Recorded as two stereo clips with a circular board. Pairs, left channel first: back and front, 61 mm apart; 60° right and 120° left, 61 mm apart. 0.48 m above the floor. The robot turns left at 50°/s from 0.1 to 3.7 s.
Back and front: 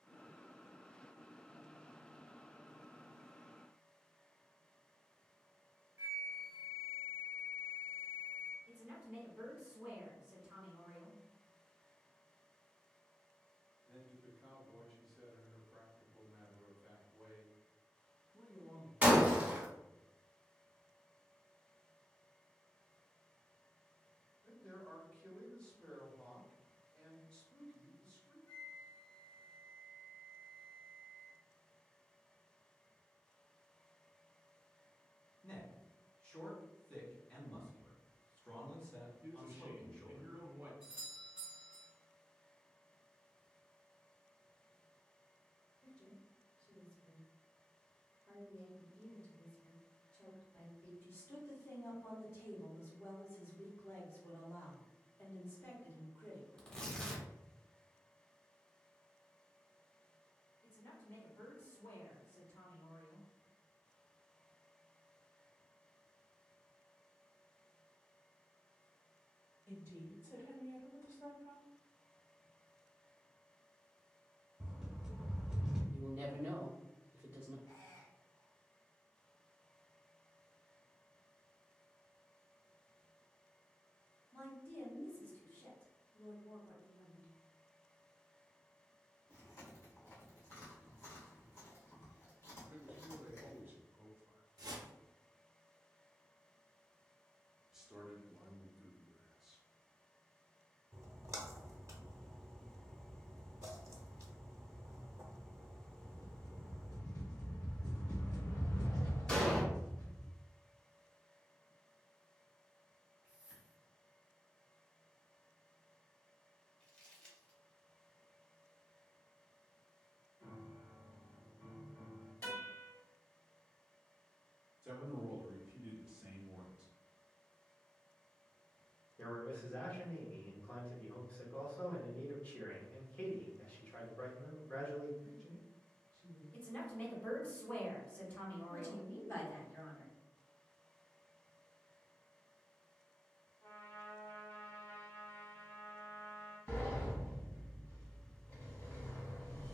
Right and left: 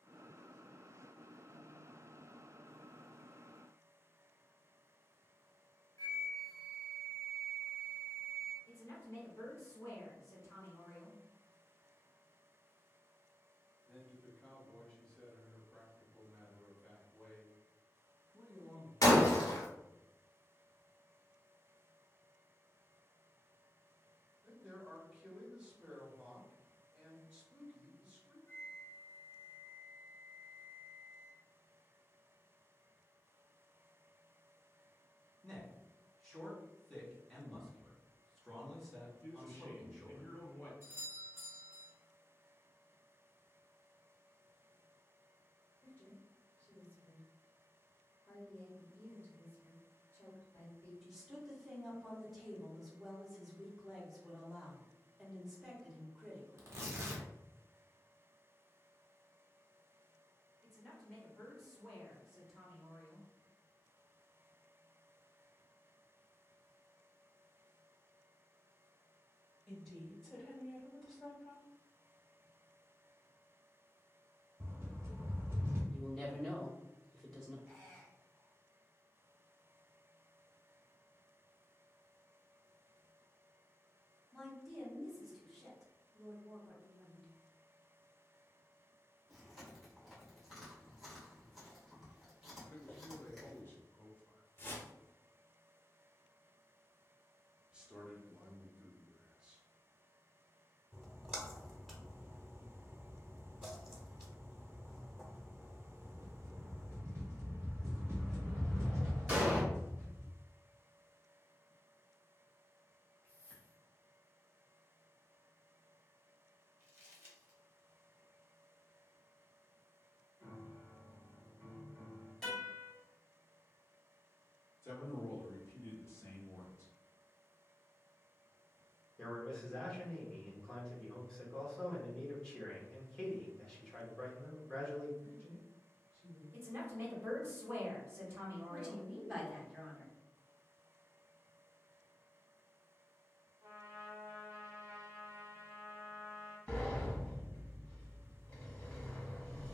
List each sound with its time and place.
6.0 s a flute: 50° right, 1.1 m
8.7 s a woman speaking: 65° right, 1.2 m
13.9 s a man speaking: 105° right, 0.7 m
19.0 s breaking glass: 65° right, 1.0 m
24.4 s a man speaking: 145° left, 1.3 m
28.5 s a flute: 110° right, 0.8 m
35.4 s a man speaking: 135° right, 1.1 m
39.2 s a man speaking: 30° right, 1.1 m
40.8 s a doorbell: 70° right, 1.4 m
45.8 s a woman speaking: 115° right, 1.3 m
51.0 s a woman speaking: 155° right, 1.7 m
56.6 s tearing paper: 105° left, 0.8 m
60.6 s a woman speaking: 150° right, 1.3 m
69.7 s a woman speaking: 140° right, 1.7 m
74.6 s a rattle: 75° left, 0.6 m
75.9 s a woman speaking: 35° left, 0.7 m
77.7 s a squeak: 170° right, 1.6 m
84.3 s a woman speaking: 150° right, 1.1 m
89.3 s chewing: 150° right, 1.3 m
92.6 s a man speaking: 30° right, 0.8 m
94.6 s a whoosh: 5° right, 0.5 m
97.7 s a man speaking: 70° left, 0.7 m
100.9 s a splash: 35° left, 0.6 m
106.0 s a rattle: 160° left, 0.9 m
109.3 s an explosion: 125° left, 1.1 m
113.2 s a whoosh: 45° right, 0.9 m
116.8 s crumpling: 115° left, 0.9 m
120.4 s a piano: 155° left, 1.6 m
122.4 s a guitar: 140° right, 1.9 m
124.8 s a man speaking: 70° right, 0.9 m
129.2 s a man speaking: 130° right, 0.9 m
135.2 s a woman speaking: 105° right, 1.5 m
136.5 s a woman speaking: 125° left, 0.9 m
138.7 s a woman speaking: 170° right, 0.9 m
143.6 s a trumpet: 140° left, 0.7 m
146.7 s a sliding door: 130° right, 0.9 m